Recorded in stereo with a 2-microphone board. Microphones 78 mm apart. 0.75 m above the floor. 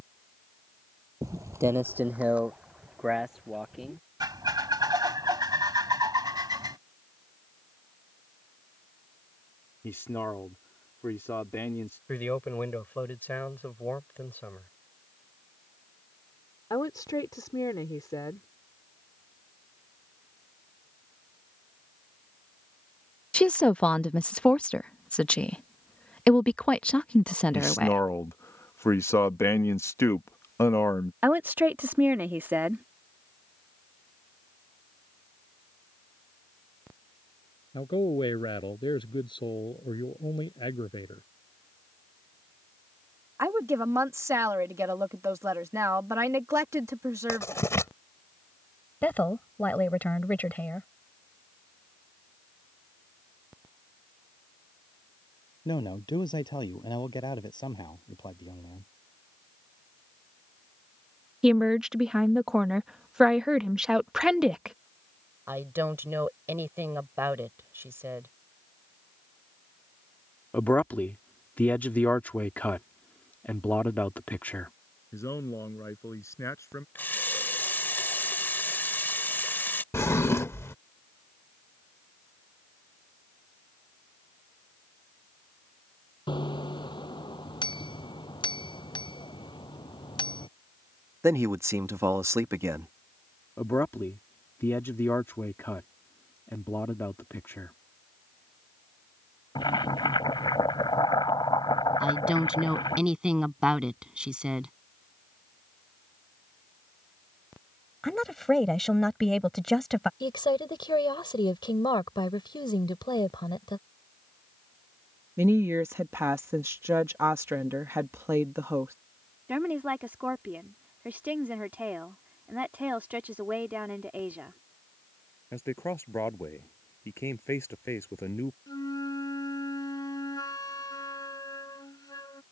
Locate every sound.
1.2 s footsteps: 45° right (ahead or behind); by 4.0 s centre (ahead or behind)
4.2 s a squeak: 60° right (ahead or behind)
9.8 s a man speaking: 35° left (ahead or behind)
12.1 s a man speaking: 25° left (ahead or behind)
16.7 s a woman speaking: 55° left (ahead or behind)
23.3 s a woman speaking: 15° left (ahead or behind)
27.5 s a man speaking: 35° left (ahead or behind)
31.2 s a woman speaking: 25° right (ahead or behind)
37.7 s a man speaking: 85° left
43.4 s a woman speaking: 40° right (ahead or behind)
47.3 s writing: 35° left (ahead or behind)
49.0 s a woman speaking: 20° left (ahead or behind)
55.6 s a man speaking: 70° left (ahead or behind)
61.4 s a woman speaking: 10° right (ahead or behind)
65.5 s a woman speaking: 30° right (ahead or behind)
70.5 s a man speaking: 20° left (ahead or behind)
75.1 s a man speaking: 40° left (ahead or behind)
77.0 s a running tap: 25° left (ahead or behind)
79.9 s a drawer: 35° left (ahead or behind)
86.3 s a bicycle bell: 80° left
91.2 s a man speaking: 35° right (ahead or behind)
93.6 s a man speaking: 30° left (ahead or behind)
99.5 s boiling: 70° left (ahead or behind)
102.0 s a woman speaking: 10° right (ahead or behind)
108.0 s a woman speaking: 5° left (ahead or behind)
110.2 s a woman speaking: 75° left (ahead or behind)
115.4 s a woman speaking: 35° right (ahead or behind)
119.5 s a woman speaking: 20° right (ahead or behind)
125.5 s a man speaking: 35° left (ahead or behind)
128.7 s a flute: 50° left (ahead or behind)